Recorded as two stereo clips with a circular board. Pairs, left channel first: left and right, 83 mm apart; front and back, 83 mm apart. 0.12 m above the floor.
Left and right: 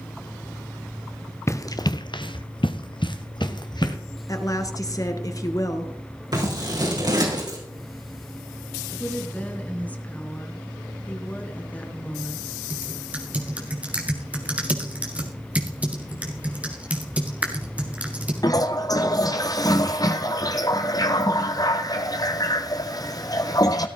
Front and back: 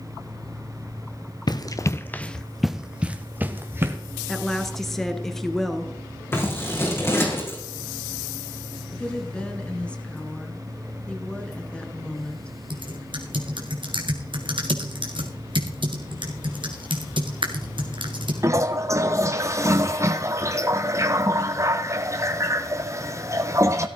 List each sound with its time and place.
1.5 s running footsteps: 35° left, 1.0 m; by 4.0 s 120° left, 2 m
4.3 s a woman speaking: 85° left, 1.4 m
6.3 s scissors: 60° right, 4.5 m
8.9 s a woman speaking: 55° left, 1.6 m
12.7 s typing on a keyboard: 165° right, 1.9 m
18.4 s a toilet flushing: 130° left, 1.0 m